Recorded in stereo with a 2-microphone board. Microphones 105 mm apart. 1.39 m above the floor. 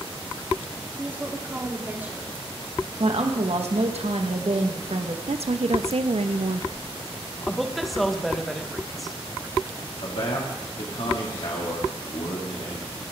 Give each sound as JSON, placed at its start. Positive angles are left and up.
{"t": 1.0, "sound": "a woman speaking", "side_deg": -20, "distance_m": 4.0}
{"t": 3.0, "sound": "a woman speaking", "side_deg": -80, "distance_m": 1.8}
{"t": 5.3, "sound": "a woman speaking", "side_deg": -75, "distance_m": 0.7}
{"t": 7.5, "sound": "a woman speaking", "side_deg": 0, "distance_m": 1.6}
{"t": 10.0, "sound": "a man speaking", "side_deg": 60, "distance_m": 2.5}